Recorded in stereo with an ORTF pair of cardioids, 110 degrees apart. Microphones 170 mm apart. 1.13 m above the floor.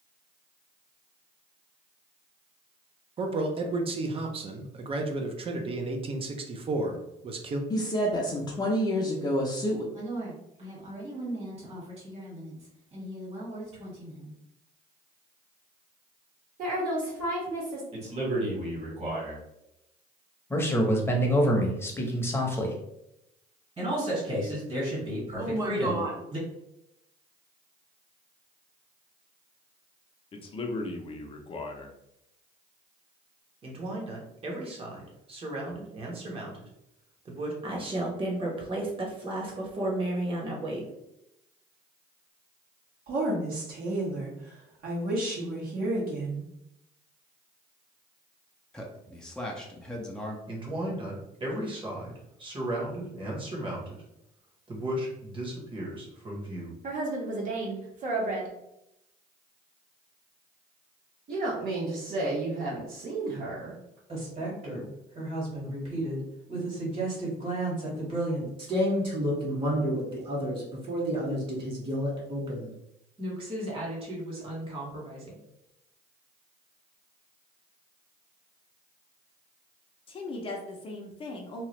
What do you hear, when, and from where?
3.2 s a man speaking: 35° right, 0.6 m
7.7 s a woman speaking: 25° left, 0.6 m
9.9 s a woman speaking: 35° right, 1.9 m
16.6 s a woman speaking: 60° right, 1.5 m
17.9 s a man speaking: 40° right, 1.9 m
20.5 s a man speaking: 15° left, 0.8 m
23.8 s a man speaking: 35° right, 1.9 m
25.4 s a woman speaking: 20° right, 0.9 m
30.3 s a man speaking: 35° left, 0.6 m
33.6 s a man speaking: 35° right, 1.1 m
37.6 s a woman speaking: 30° right, 1.3 m
43.1 s a woman speaking: 60° right, 1.4 m
48.7 s a man speaking: 5° left, 0.5 m
50.5 s a man speaking: 30° right, 1.3 m
56.8 s a woman speaking: 50° right, 1.4 m
61.3 s a woman speaking: 55° right, 0.9 m
64.1 s a woman speaking: 40° right, 1.7 m
68.6 s a man speaking: 30° right, 1.7 m
73.2 s a woman speaking: 30° right, 1.7 m
80.1 s a woman speaking: 35° left, 0.6 m